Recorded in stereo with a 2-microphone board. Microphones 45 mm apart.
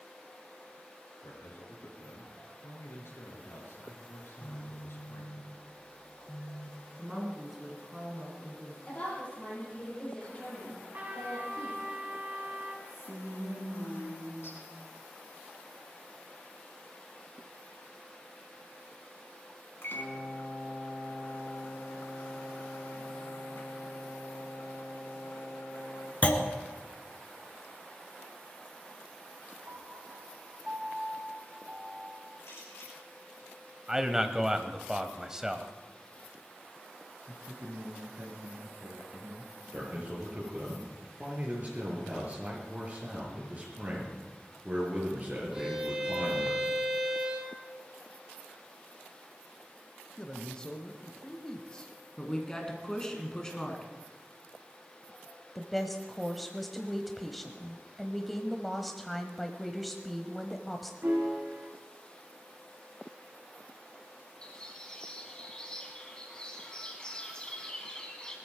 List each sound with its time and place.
1.2 s a man speaking: 75° left (ahead or behind), 5 m
4.2 s a phone buzzing: 20° left (ahead or behind), 3.5 m
7.0 s a woman speaking: 15° right (ahead or behind), 3 m
8.9 s a woman speaking: 30° left (ahead or behind), 9 m
10.9 s a trumpet: 45° right (ahead or behind), 2.5 m
12.8 s a woman speaking: 70° left (ahead or behind), 8 m
19.8 s a microwave: 60° left (ahead or behind), 2 m
26.2 s a clunk: 30° left (ahead or behind), 1.4 m
29.6 s a piano: 40° right (ahead or behind), 5.5 m
32.4 s a camera shutter: 80° left, 5.5 m
33.9 s a man speaking: 15° right (ahead or behind), 1.0 m
37.3 s a man speaking: 40° right (ahead or behind), 1.7 m
39.7 s a man speaking: 35° right (ahead or behind), 5 m
45.5 s a violin: 10° right (ahead or behind), 3.5 m
50.2 s a man speaking: 20° left (ahead or behind), 0.9 m
52.2 s a woman speaking: 15° left (ahead or behind), 2.5 m
55.5 s a woman speaking: centre (ahead or behind), 0.9 m
61.0 s a piano: 50° right (ahead or behind), 3 m
64.4 s a bird: 20° left (ahead or behind), 2.5 m